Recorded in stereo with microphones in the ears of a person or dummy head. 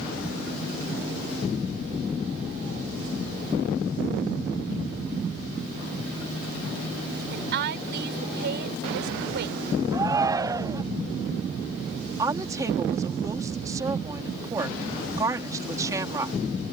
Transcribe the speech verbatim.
On the table was a roast sirloin of pork garnished with shamrock.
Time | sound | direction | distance
7.3 | a woman speaking | 50° right (ahead or behind) | ?
9.9 | a shout | 10° right (ahead or behind) | ?
12.2 | a woman speaking | 25° right (ahead or behind) | ?